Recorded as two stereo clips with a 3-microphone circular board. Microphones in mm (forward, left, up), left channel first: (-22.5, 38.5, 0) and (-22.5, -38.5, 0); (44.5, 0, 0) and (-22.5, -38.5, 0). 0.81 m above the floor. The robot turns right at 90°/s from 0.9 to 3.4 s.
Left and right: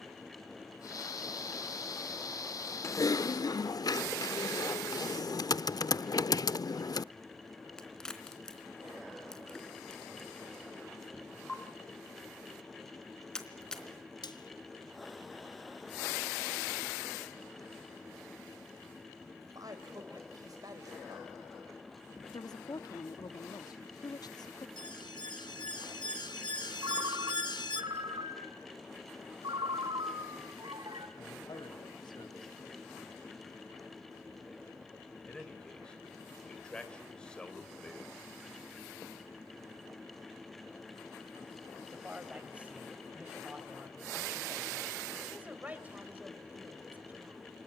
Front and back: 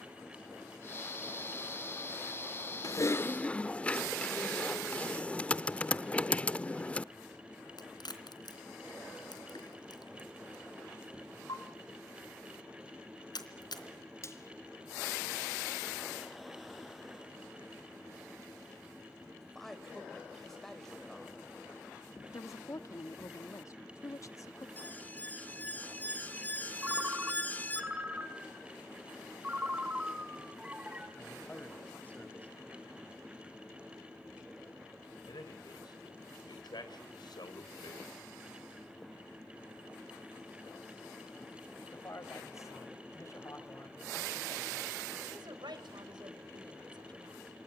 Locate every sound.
2.8 s typing on a keyboard: 50° left, 0.6 m; by 7.1 s 100° left, 0.6 m
7.8 s a crack: 10° left, 3.5 m
14.2 s frying: 80° left, 2.5 m
19.4 s a man speaking: 55° right, 4 m
22.3 s a woman speaking: 70° left, 1.2 m
24.8 s an alarm: 100° left, 2.5 m
26.8 s a ringtone: 80° right, 2.5 m
31.2 s a man speaking: 100° left, 4.5 m
35.2 s a man speaking: 15° left, 4 m
41.9 s a man speaking: 15° right, 4.5 m
45.3 s a woman speaking: 160° right, 4 m